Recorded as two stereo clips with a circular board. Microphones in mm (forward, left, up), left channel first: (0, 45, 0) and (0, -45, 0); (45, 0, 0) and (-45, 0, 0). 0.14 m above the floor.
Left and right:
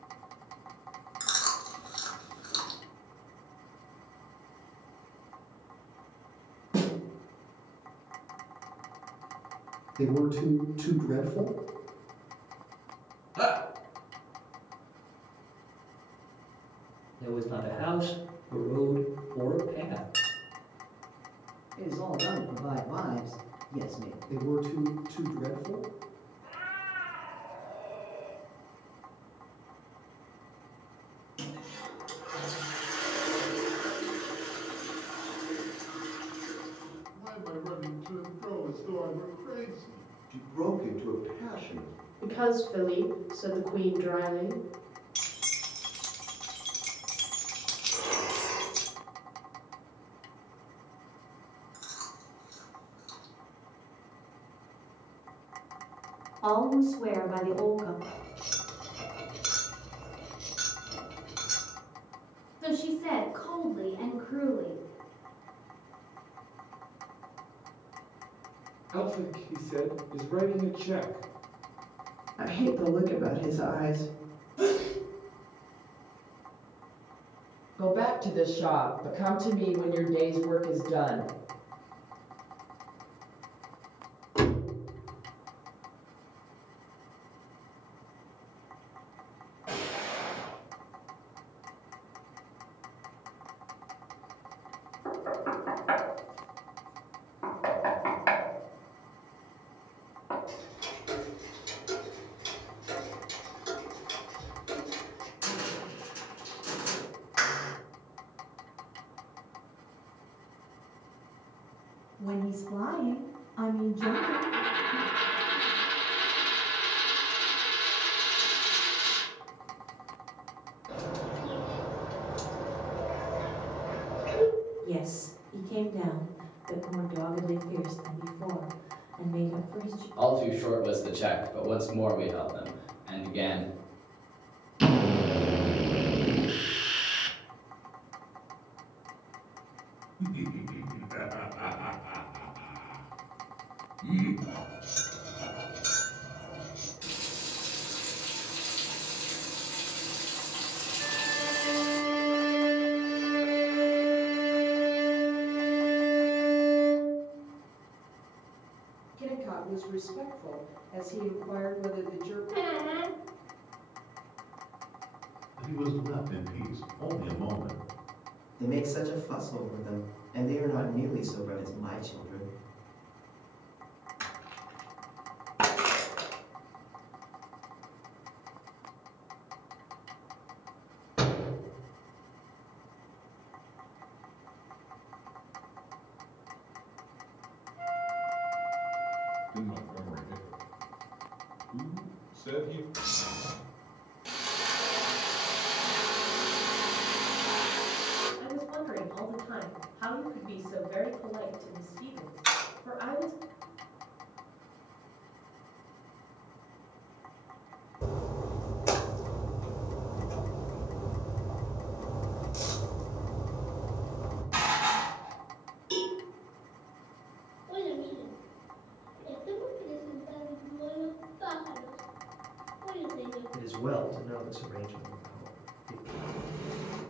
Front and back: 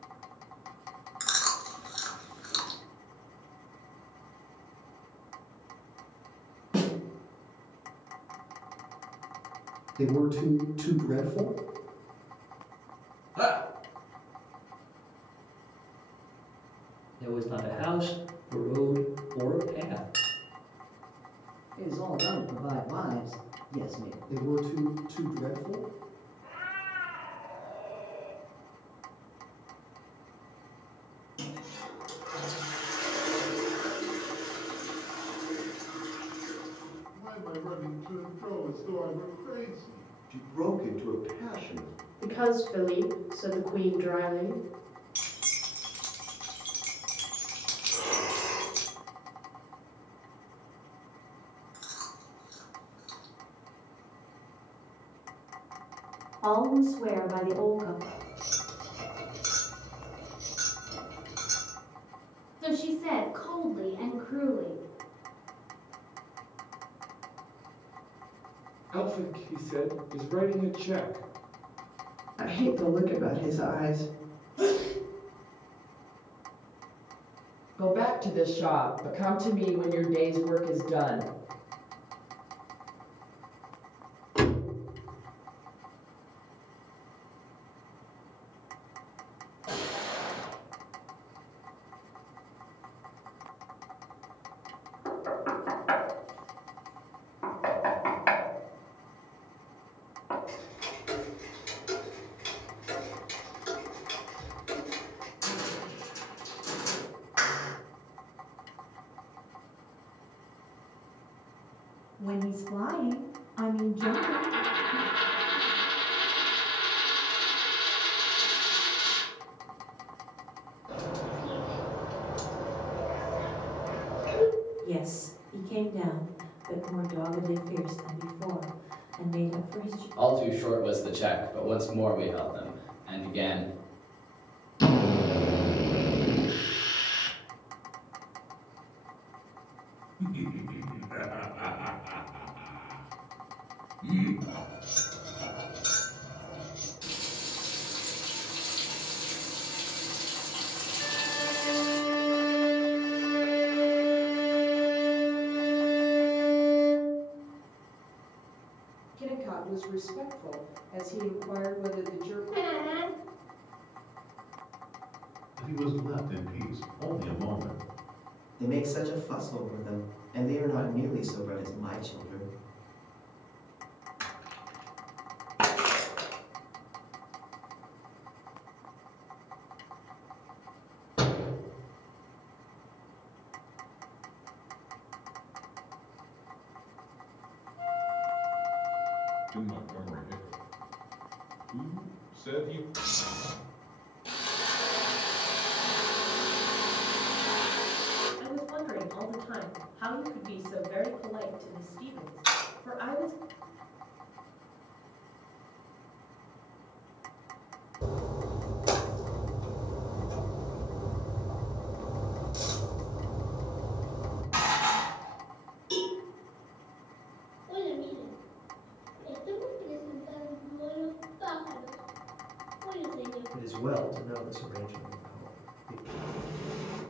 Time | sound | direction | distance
1.2 | chewing | 85° left | 0.6 m
6.7 | a snare drum | 95° right | 1.2 m
10.0 | a man speaking | 115° right | 1.2 m
13.4 | a shout | 170° left | 1.4 m
17.2 | a man speaking | 95° left | 1.2 m
20.1 | a clink | 55° left | 0.9 m
21.8 | a man speaking | 175° right | 1.0 m
24.3 | a man speaking | 15° right | 1.8 m
26.4 | a cat meowing | 40° right | 1.3 m
31.4 | a toilet flushing | 10° left | 0.9 m
37.1 | a man speaking | 20° right | 1.1 m
40.3 | a man speaking | 95° left | 1.1 m
42.2 | a woman speaking | 50° right | 1.7 m
45.1 | keys jangling | 165° left | 0.8 m
47.9 | breathing | 55° right | 1.5 m
51.7 | chewing | 65° left | 1.2 m
56.4 | a woman speaking | 175° left | 1.1 m
58.0 | cutlery clinking | 170° right | 0.7 m
62.6 | a woman speaking | 75° left | 1.8 m
68.9 | a man speaking | 70° right | 1.4 m
72.4 | a woman speaking | 75° right | 1.7 m
74.6 | a sneeze | 40° left | 1.9 m
77.8 | a woman speaking | 75° right | 1.9 m
84.3 | a door slam | 80° left | 1.0 m
89.7 | an explosion | 20° left | 1.7 m
95.0 | knocking | 50° left | 0.9 m
100.5 | ticking | 75° right | 0.8 m
105.4 | a cupboard door | 30° right | 1.1 m
107.4 | a clap | 165° left | 1.0 m
112.2 | a woman speaking | 65° left | 1.5 m
114.0 | a dropped coin | 20° left | 1.2 m
120.9 | a bird | 10° left | 1.8 m
124.8 | a woman speaking | 55° right | 1.6 m
130.2 | a man speaking | 120° right | 1.6 m
134.8 | a drill | 10° right | 0.5 m
140.2 | laughter | 55° right | 1.3 m
144.4 | cutlery clinking | 25° left | 1.6 m
147.0 | a running tap | 20° left | 1.6 m
151.0 | a violin | 45° right | 0.5 m
159.2 | a woman speaking | 105° right | 1.6 m
162.5 | a squeak | 30° right | 1.6 m
165.6 | a man speaking | 105° right | 1.4 m
168.6 | a man speaking | 70° left | 1.7 m
174.2 | crushing | 135° right | 0.6 m
181.2 | a door slam | straight ahead | 2.0 m
187.8 | a flute | 15° right | 0.9 m
189.5 | a man speaking | 65° left | 1.4 m
192.9 | a camera shutter | 45° right | 0.9 m
194.2 | sawing | 5° right | 0.6 m
198.4 | a woman speaking | 75° right | 1.6 m
202.4 | a camera shutter | straight ahead | 1.3 m
208.0 | a splash | 145° left | 0.7 m
214.5 | dishes clattering | 145° right | 0.8 m
215.9 | a cowbell | 15° left | 1.9 m
217.7 | a child speaking | 30° right | 1.8 m
223.5 | a man speaking | 170° right | 1.3 m
226.1 | boiling | 100° right | 1.3 m